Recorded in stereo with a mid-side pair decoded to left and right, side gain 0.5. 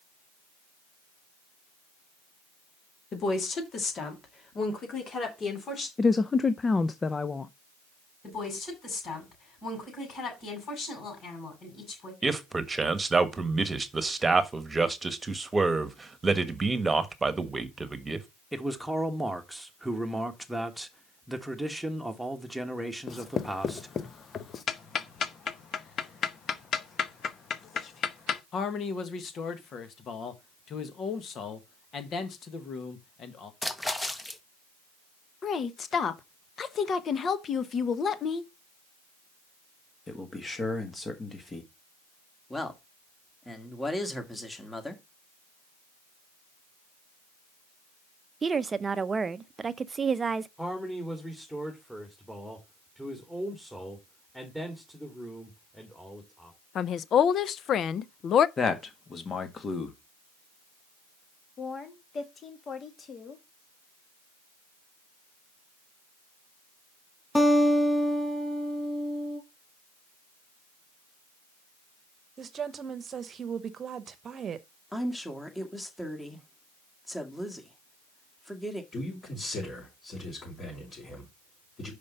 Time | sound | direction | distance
3.1 | a woman speaking | 50° left | 1.9 m
6.0 | a woman speaking | 25° left | 0.5 m
8.2 | a woman speaking | 50° left | 5.5 m
12.2 | a man speaking | 25° right | 1.4 m
18.5 | a man speaking | straight ahead | 1.5 m
23.1 | writing | 45° left | 0.7 m
24.7 | ticking | 50° left | 0.8 m
28.5 | a man speaking | 55° left | 1.6 m
33.6 | a splash | 15° left | 1.0 m
35.4 | a woman speaking | 45° left | 1.0 m
40.1 | a man speaking | 30° left | 1.7 m
42.5 | a man speaking | 20° left | 2.0 m
48.4 | a woman speaking | 30° right | 0.6 m
50.6 | a man speaking | 5° left | 2.5 m
56.8 | a woman speaking | 55° left | 0.5 m
58.6 | a man speaking | 40° left | 1.6 m
61.6 | a woman speaking | 40° left | 2.0 m
67.3 | a guitar | 25° left | 2.5 m
72.4 | a woman speaking | 45° right | 1.0 m
74.9 | a woman speaking | 10° left | 1.9 m
78.9 | a man speaking | 35° left | 4.5 m